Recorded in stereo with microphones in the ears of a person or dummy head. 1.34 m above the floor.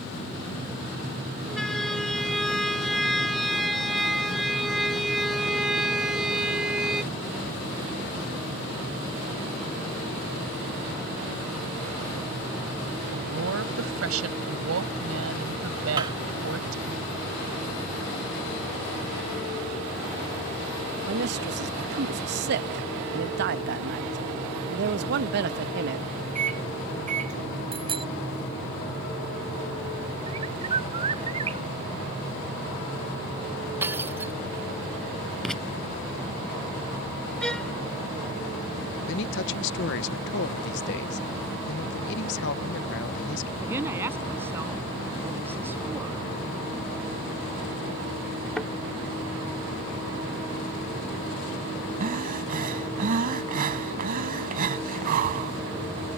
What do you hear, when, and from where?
1.5 s a siren: centre (ahead or behind); by 7.0 s 5° right (ahead or behind)
13.1 s a woman speaking: 85° right
16.0 s tapping: 25° right (ahead or behind)
21.1 s a man speaking: 60° right (ahead or behind)
26.4 s a microwave: 40° right (ahead or behind)
27.7 s a bicycle bell: 30° right (ahead or behind)
30.3 s a bird: 30° right (ahead or behind)
33.8 s breaking glass: 15° right (ahead or behind)
35.4 s writing: centre (ahead or behind)
37.4 s a violin: 5° left (ahead or behind)
39.0 s a man speaking: 60° left (ahead or behind)
43.6 s a woman speaking: 15° right (ahead or behind)
48.6 s a thud: 5° left (ahead or behind)
52.0 s breathing: 45° right (ahead or behind)